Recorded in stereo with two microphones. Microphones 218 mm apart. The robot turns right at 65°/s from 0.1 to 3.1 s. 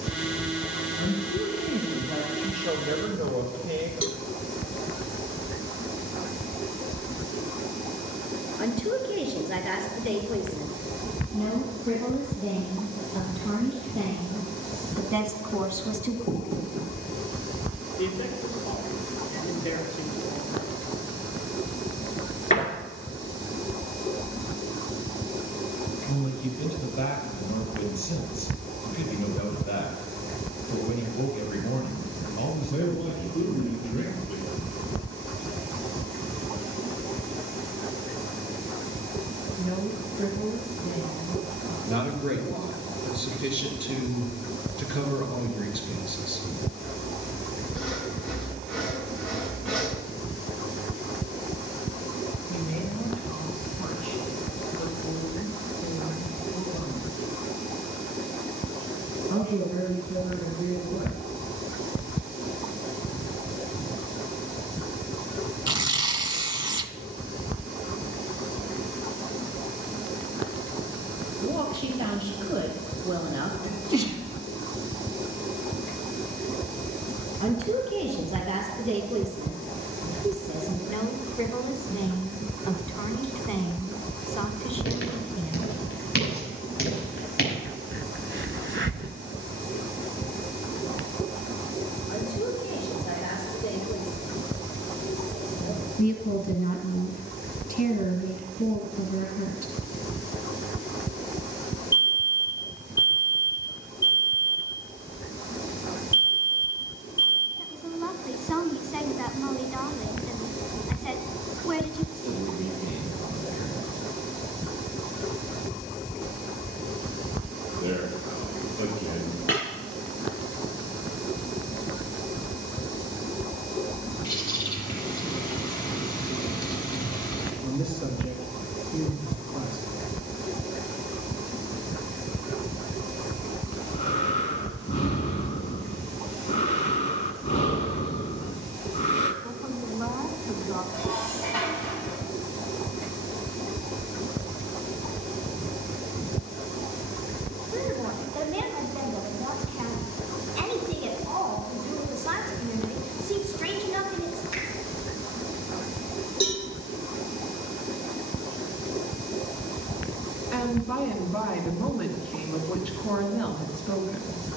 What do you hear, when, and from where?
1.0 s a woman speaking: 95° left, 3.5 m; by 2.3 s straight behind, 3.5 m
2.4 s a woman speaking: 155° right, 4 m; by 3.9 s 110° right, 4 m
4.0 s a cowbell: 25° left (ahead or behind), 0.9 m
8.6 s a woman speaking: 60° right (ahead or behind), 2.5 m
11.3 s a woman speaking: 25° right (ahead or behind), 5 m
15.0 s a woman speaking: 10° right (ahead or behind), 1.6 m
16.3 s knocking: 55° right (ahead or behind), 2.5 m
18.0 s a man speaking: 30° left (ahead or behind), 2 m
22.5 s a door slam: 35° left (ahead or behind), 1.8 m
26.1 s a man speaking: 45° left (ahead or behind), 3.5 m
32.7 s a man speaking: 35° left (ahead or behind), 4 m
39.6 s a woman speaking: 35° right (ahead or behind), 5.5 m
41.9 s a man speaking: 55° right (ahead or behind), 2.5 m
46.8 s sawing: 5° left (ahead or behind), 3.5 m
52.5 s a woman speaking: 5° left (ahead or behind), 3 m
59.3 s a man speaking: 60° right (ahead or behind), 6 m
65.7 s tearing paper: 20° right (ahead or behind), 0.5 m
71.4 s a woman speaking: 20° right (ahead or behind), 3 m
73.6 s a sneeze: 20° right (ahead or behind), 1.7 m
77.4 s a woman speaking: 30° right (ahead or behind), 2.5 m
80.8 s a woman speaking: 10° left (ahead or behind), 1.0 m
84.8 s footsteps: 50° left (ahead or behind), 5 m; by 87.5 s 45° left (ahead or behind), 6.5 m
87.7 s a crack: 60° right (ahead or behind), 0.6 m
92.1 s a woman speaking: 30° left (ahead or behind), 6.5 m
96.0 s a woman speaking: 40° left (ahead or behind), 1.3 m
101.9 s a fire alarm: 20° left (ahead or behind), 3 m
107.6 s a woman speaking: centre (ahead or behind), 1.0 m
112.1 s a man speaking: 45° right (ahead or behind), 4 m
117.8 s a man speaking: 20° right (ahead or behind), 3 m
119.5 s breaking glass: 55° left (ahead or behind), 5.5 m
124.2 s a bird: 15° left (ahead or behind), 1.6 m
127.6 s a man speaking: 25° right (ahead or behind), 1.8 m
133.7 s breathing: 30° left (ahead or behind), 0.8 m
139.4 s a woman speaking: 15° right (ahead or behind), 1.6 m
140.9 s dishes clattering: 10° left (ahead or behind), 5.5 m
147.7 s a woman speaking: 30° right (ahead or behind), 1.8 m
154.5 s a finger snap: 65° right (ahead or behind), 5 m
156.4 s a cowbell: 25° left (ahead or behind), 6 m
160.5 s a woman speaking: 5° left (ahead or behind), 2 m